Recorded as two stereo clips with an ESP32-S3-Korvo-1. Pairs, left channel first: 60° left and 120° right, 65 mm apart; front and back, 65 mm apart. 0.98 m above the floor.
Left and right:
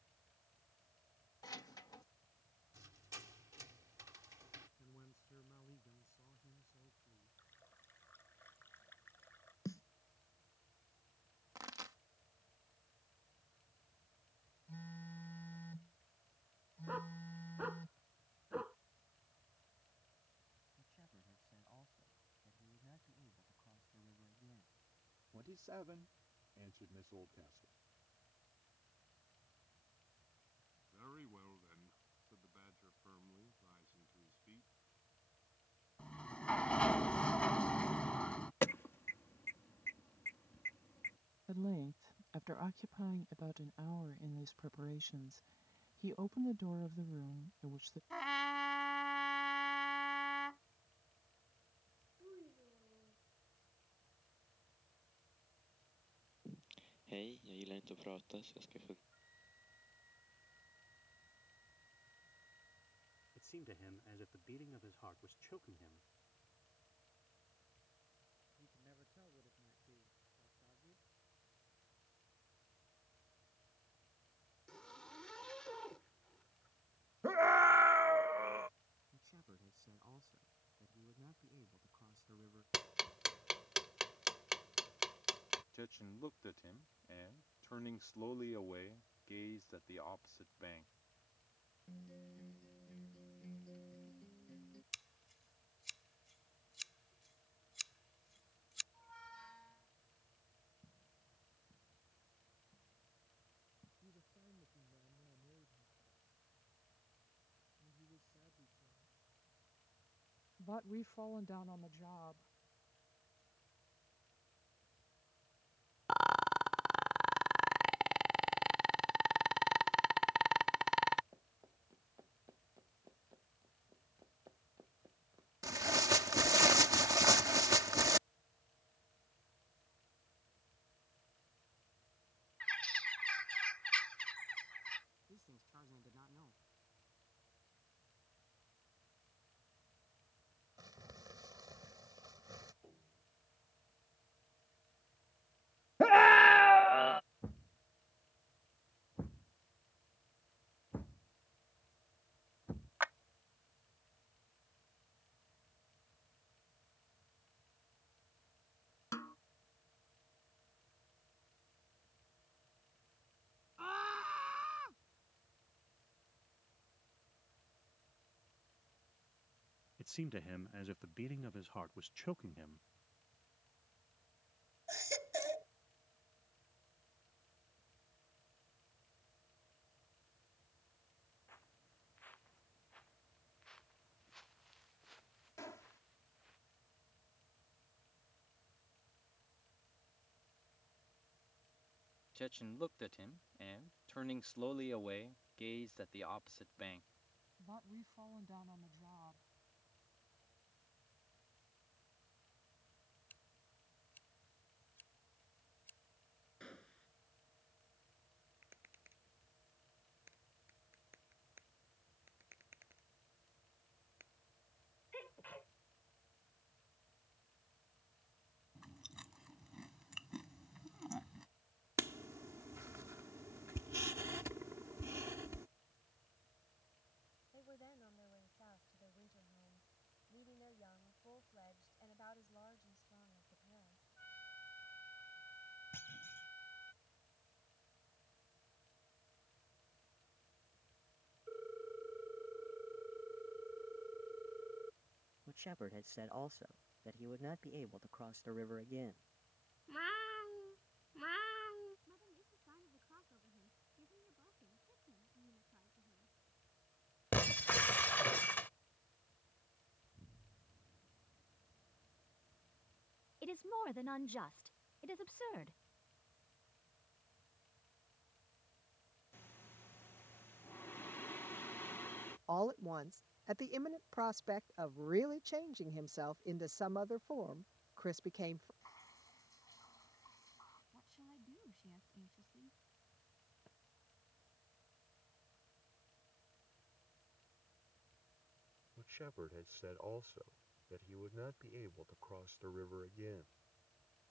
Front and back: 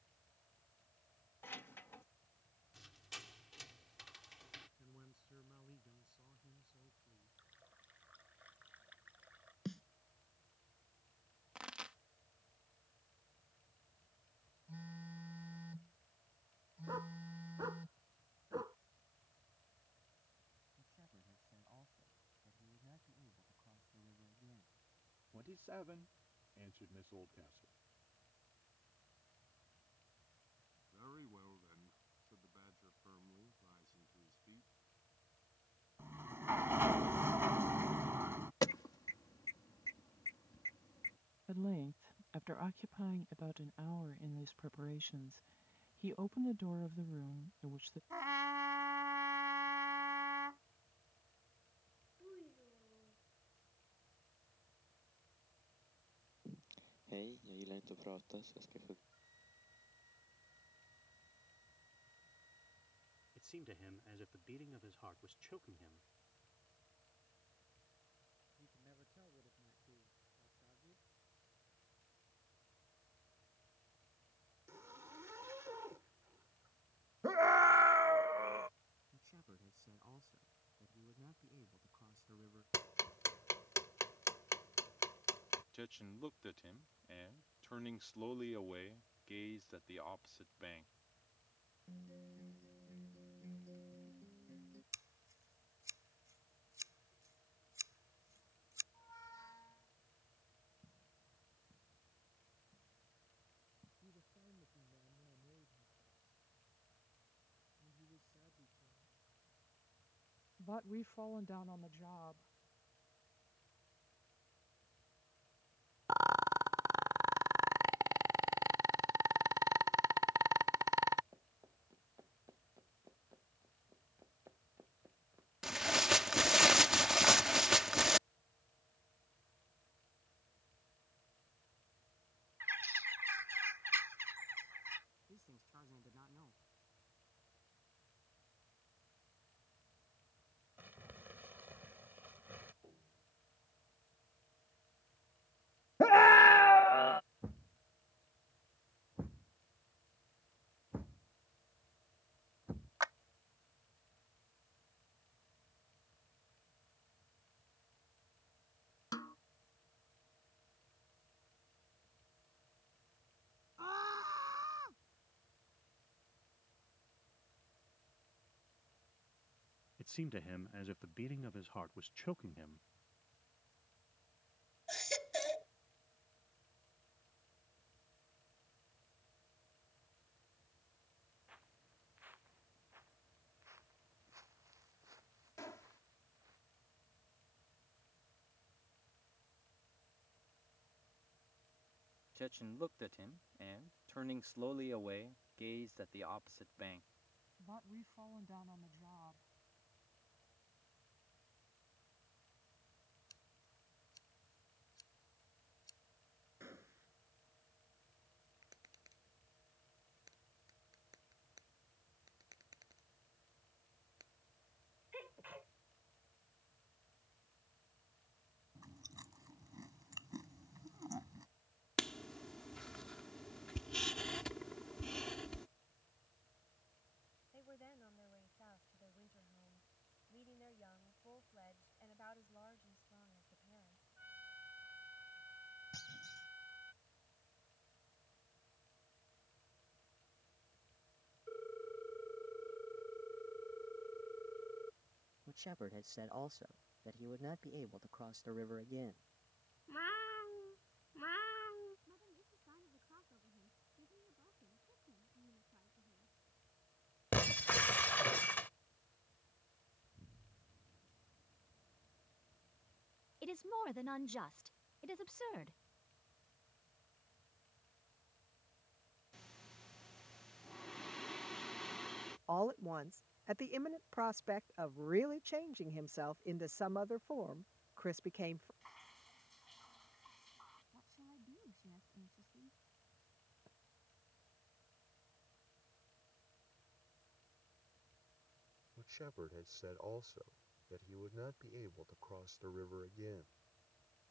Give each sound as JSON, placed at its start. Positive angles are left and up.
{"t": 1.4, "sound": "keys jangling", "azimuth_deg": 55}
{"t": 2.7, "sound": "a squeak", "azimuth_deg": -95}
{"t": 4.8, "sound": "a man speaking", "azimuth_deg": 105}
{"t": 7.4, "sound": "a running tap", "azimuth_deg": 115}
{"t": 9.7, "sound": "a snare drum", "azimuth_deg": 85}
{"t": 11.6, "sound": "a pop", "azimuth_deg": -105}
{"t": 14.7, "sound": "a phone buzzing", "azimuth_deg": 120}
{"t": 16.9, "sound": "a dog barking", "azimuth_deg": 170}
{"t": 20.8, "sound": "a man speaking", "azimuth_deg": 140}
{"t": 25.3, "sound": "a man speaking", "azimuth_deg": -125}
{"t": 30.9, "sound": "a man speaking", "azimuth_deg": 180}
{"t": 36.0, "sound": "a sliding door", "azimuth_deg": 130}
{"t": 38.6, "sound": "an alarm", "azimuth_deg": 10}
{"t": 41.5, "sound": "a woman speaking", "azimuth_deg": -130}
{"t": 48.1, "sound": "a trumpet", "azimuth_deg": 145}
{"t": 52.2, "sound": "a child speaking", "azimuth_deg": -95}
{"t": 56.5, "sound": "singing", "azimuth_deg": 155}
{"t": 59.1, "sound": "a flute", "azimuth_deg": 175}
{"t": 63.4, "sound": "a man speaking", "azimuth_deg": 105}
{"t": 68.6, "sound": "a man speaking", "azimuth_deg": -160}
{"t": 74.7, "sound": "a zipper", "azimuth_deg": 140}
{"t": 77.2, "sound": "a scream", "azimuth_deg": -160}
{"t": 79.1, "sound": "a man speaking", "azimuth_deg": -145}
{"t": 82.7, "sound": "ticking", "azimuth_deg": -40}
{"t": 85.7, "sound": "a man speaking", "azimuth_deg": 90}
{"t": 91.9, "sound": "a guitar", "azimuth_deg": 135}
{"t": 94.9, "sound": "scissors", "azimuth_deg": 150}
{"t": 98.9, "sound": "a squeak", "azimuth_deg": -15}
{"t": 100.8, "sound": "footsteps", "azimuth_deg": 120}
{"t": 104.0, "sound": "a man speaking", "azimuth_deg": -150}
{"t": 110.6, "sound": "a woman speaking", "azimuth_deg": 35}
{"t": 116.1, "sound": "a rattle", "azimuth_deg": 160}
{"t": 121.3, "sound": "running footsteps", "azimuth_deg": -155}
{"t": 125.6, "sound": "tearing paper", "azimuth_deg": -95}
{"t": 132.6, "sound": "a bird", "azimuth_deg": 130}
{"t": 135.3, "sound": "a man speaking", "azimuth_deg": -145}
{"t": 140.8, "sound": "crumpling", "azimuth_deg": -125}
{"t": 142.8, "sound": "a piano", "azimuth_deg": 170}
{"t": 146.0, "sound": "a scream", "azimuth_deg": -15}
{"t": 147.4, "sound": "a thud", "azimuth_deg": 120}
{"t": 153.0, "sound": "a clap", "azimuth_deg": -175}
{"t": 159.1, "sound": "a snare drum", "azimuth_deg": 20}
{"t": 163.8, "sound": "a scream", "azimuth_deg": 165}
{"t": 170.0, "sound": "a man speaking", "azimuth_deg": -45}
{"t": 174.9, "sound": "a baby crying", "azimuth_deg": -85}
{"t": 181.5, "sound": "footsteps", "azimuth_deg": 105}
{"t": 185.6, "sound": "a gunshot", "azimuth_deg": 30}
{"t": 192.3, "sound": "a man speaking", "azimuth_deg": 135}
{"t": 197.6, "sound": "a woman speaking", "azimuth_deg": -140}
{"t": 203.3, "sound": "scissors", "azimuth_deg": 0}
{"t": 206.6, "sound": "a gunshot", "azimuth_deg": 135}
{"t": 208.6, "sound": "tapping", "azimuth_deg": -175}
{"t": 215.1, "sound": "a sneeze", "azimuth_deg": 120}
{"t": 218.8, "sound": "chewing", "azimuth_deg": 160}
{"t": 222.0, "sound": "writing", "azimuth_deg": -80}
{"t": 227.5, "sound": "a woman speaking", "azimuth_deg": 55}
{"t": 234.2, "sound": "a trumpet", "azimuth_deg": 120}
{"t": 235.9, "sound": "a clunk", "azimuth_deg": 5}
{"t": 241.5, "sound": "a ringtone", "azimuth_deg": -60}
{"t": 245.5, "sound": "a man speaking", "azimuth_deg": -170}
{"t": 249.9, "sound": "a cat meowing", "azimuth_deg": -25}
{"t": 252.1, "sound": "a woman speaking", "azimuth_deg": -175}
{"t": 257.3, "sound": "breaking glass", "azimuth_deg": 30}
{"t": 260.0, "sound": "an explosion", "azimuth_deg": -155}
{"t": 263.4, "sound": "a woman speaking", "azimuth_deg": 55}
{"t": 269.3, "sound": "breathing", "azimuth_deg": 80}
{"t": 272.5, "sound": "a woman speaking", "azimuth_deg": -130}
{"t": 278.8, "sound": "dripping", "azimuth_deg": 85}
{"t": 280.9, "sound": "a woman speaking", "azimuth_deg": 155}
{"t": 283.7, "sound": "a thud", "azimuth_deg": 155}
{"t": 289.0, "sound": "a man speaking", "azimuth_deg": -170}